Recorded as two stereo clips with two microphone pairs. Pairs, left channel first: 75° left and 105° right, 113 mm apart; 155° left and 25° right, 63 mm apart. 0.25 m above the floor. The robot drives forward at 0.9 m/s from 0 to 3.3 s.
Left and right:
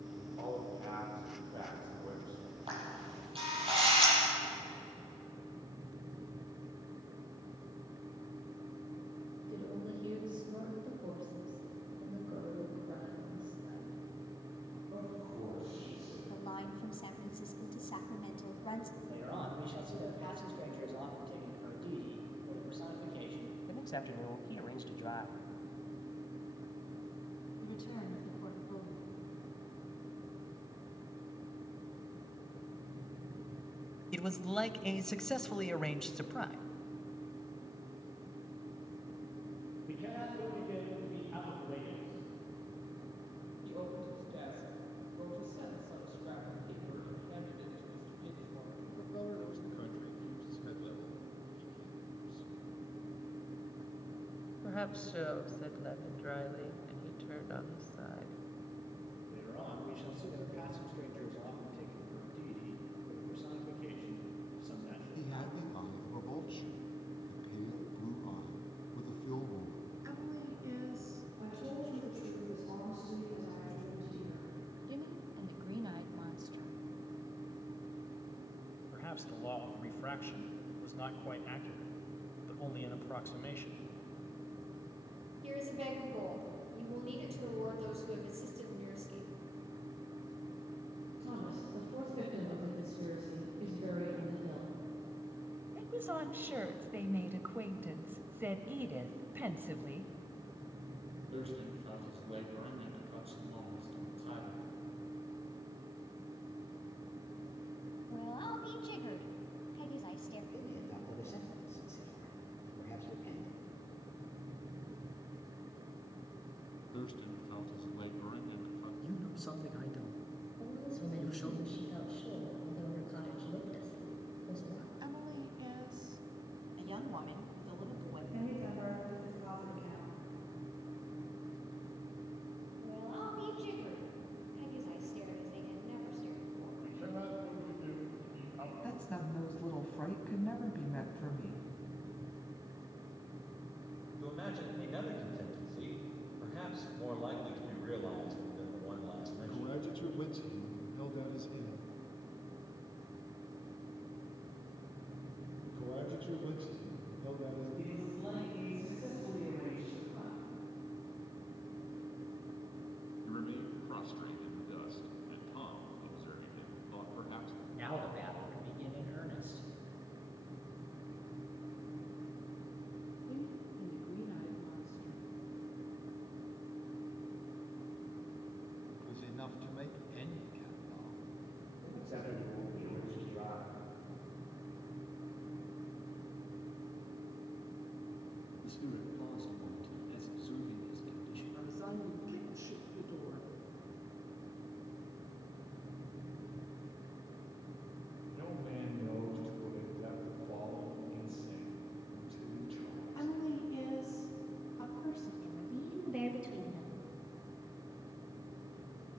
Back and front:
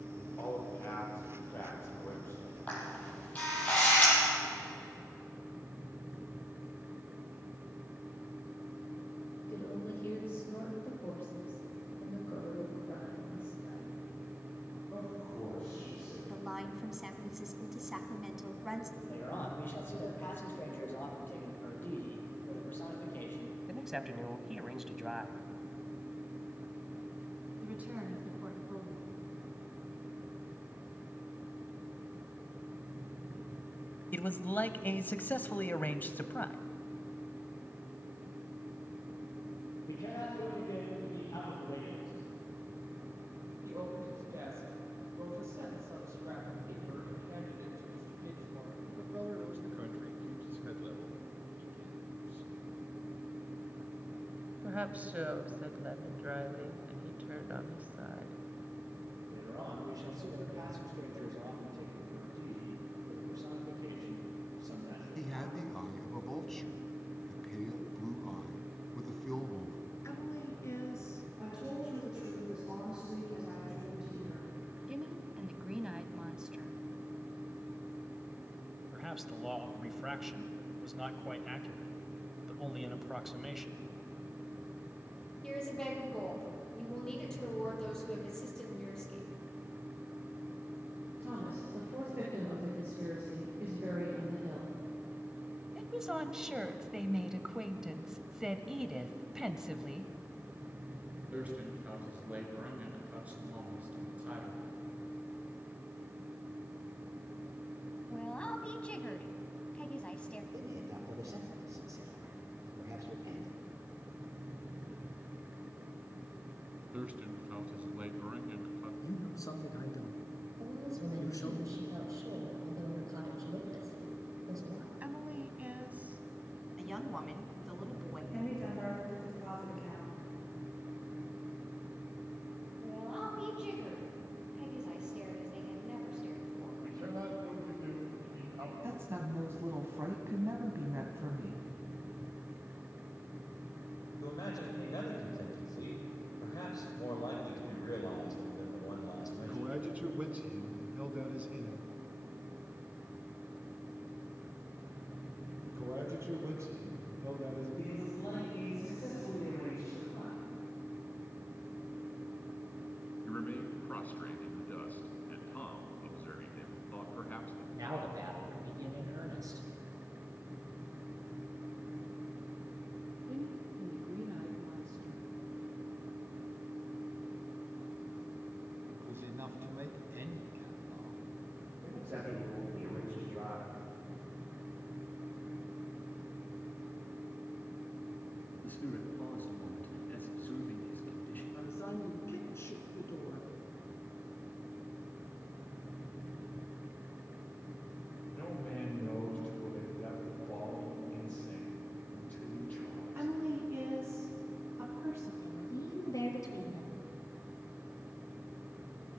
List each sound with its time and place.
0.2 s a man speaking: 150° right, 7 m; by 2.6 s 155° right, 9 m
2.7 s a camera shutter: 135° right, 8.5 m; by 4.2 s 140° right, 8.5 m
9.4 s a woman speaking: 150° right, 7.5 m
14.9 s a man speaking: 135° right, 9.5 m
16.3 s a woman speaking: 60° left, 2.5 m
19.1 s a man speaking: 145° right, 6.5 m
23.7 s a man speaking: 55° left, 1.6 m
27.6 s a woman speaking: 40° left, 2.5 m
34.1 s a man speaking: 155° left, 1.1 m
39.9 s a man speaking: straight behind, 5.5 m
43.6 s a woman speaking: 65° right, 9 m
48.8 s a man speaking: 30° left, 3 m
54.6 s a woman speaking: 5° left, 1.2 m
59.3 s a man speaking: 30° right, 5.5 m
65.2 s a man speaking: 75° left, 1.9 m
70.0 s a woman speaking: 165° right, 3 m
71.4 s a woman speaking: 100° right, 9 m
74.9 s a woman speaking: 95° right, 1.3 m
78.9 s a man speaking: 55° left, 1.5 m
85.4 s a woman speaking: 125° right, 6.5 m
91.2 s a woman speaking: 80° right, 5 m
95.8 s a woman speaking: 90° right, 1.2 m
101.3 s a man speaking: 90° right, 4.5 m
108.1 s a woman speaking: 90° left, 1.4 m
110.5 s a man speaking: 5° left, 4.5 m
116.9 s a man speaking: 40° left, 1.9 m
119.0 s a man speaking: 160° left, 2.5 m
120.6 s a woman speaking: 10° right, 5 m
125.0 s a woman speaking: 80° right, 1.4 m
126.8 s a woman speaking: 110° right, 2 m
128.3 s a woman speaking: 120° right, 5 m
132.8 s a woman speaking: 100° right, 7 m
136.8 s a man speaking: 40° right, 7 m
138.8 s a woman speaking: straight ahead, 1.8 m
144.2 s a man speaking: 170° left, 8 m
149.4 s a man speaking: 40° left, 2.5 m
155.6 s a man speaking: 70° right, 6.5 m
157.8 s a man speaking: 175° right, 9 m
163.2 s a man speaking: 95° left, 3 m
167.7 s a man speaking: 30° right, 5 m
173.3 s a woman speaking: 15° left, 2.5 m
178.9 s a man speaking: straight ahead, 2 m
181.8 s a man speaking: 80° right, 10 m
188.6 s a man speaking: 95° left, 3 m
191.5 s a woman speaking: 165° right, 3.5 m
198.3 s a man speaking: 140° right, 9 m
203.2 s a woman speaking: 20° left, 3 m
205.4 s a woman speaking: 175° left, 4.5 m